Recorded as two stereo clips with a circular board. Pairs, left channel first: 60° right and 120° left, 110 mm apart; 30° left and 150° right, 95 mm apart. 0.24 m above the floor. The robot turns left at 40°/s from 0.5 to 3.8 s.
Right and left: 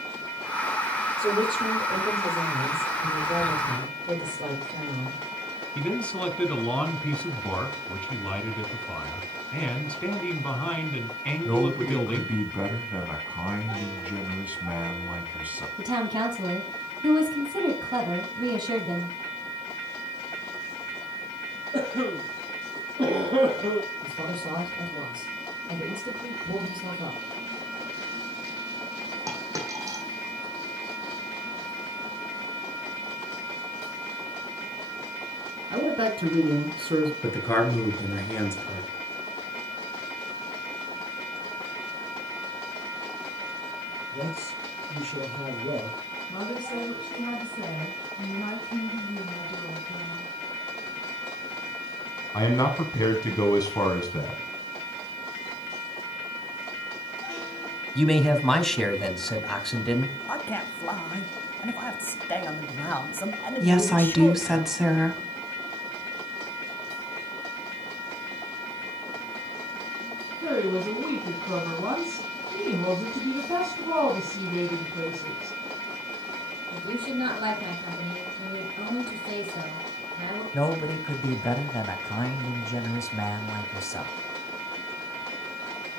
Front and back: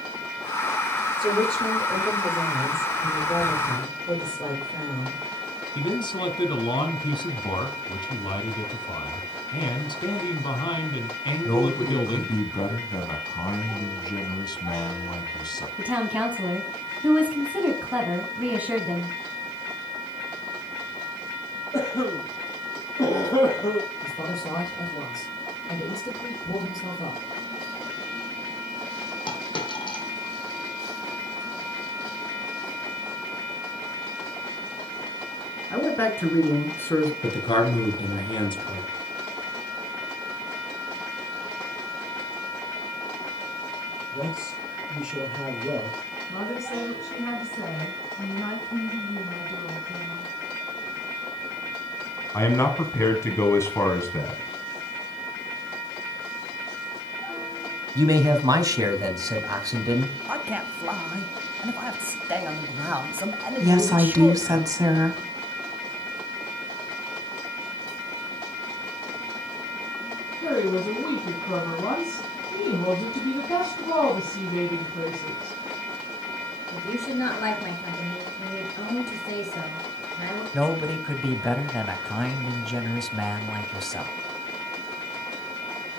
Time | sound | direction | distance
1.2 | a woman speaking | straight behind | 7 m
5.8 | a man speaking | 15° left | 1.8 m
11.4 | a man speaking | 45° left | 2 m
15.8 | a woman speaking | 140° left | 1.8 m
21.7 | a cough | 80° left | 6 m
24.0 | a man speaking | 75° left | 5 m
29.3 | a dropped coin | 60° left | 2.5 m
35.7 | a man speaking | 90° left | 2.5 m
37.2 | a man speaking | 5° left | 3 m
44.1 | a man speaking | 125° left | 4 m
46.3 | a woman speaking | 20° right | 3 m
52.3 | a man speaking | 20° right | 1.8 m
58.0 | a man speaking | 145° right | 1.8 m
60.3 | a man speaking | 105° right | 1.1 m
63.6 | a woman speaking | 155° right | 2.0 m
70.4 | a woman speaking | 65° left | 2.5 m
76.7 | a woman speaking | 80° left | 4.5 m
80.5 | a man speaking | 55° right | 1.3 m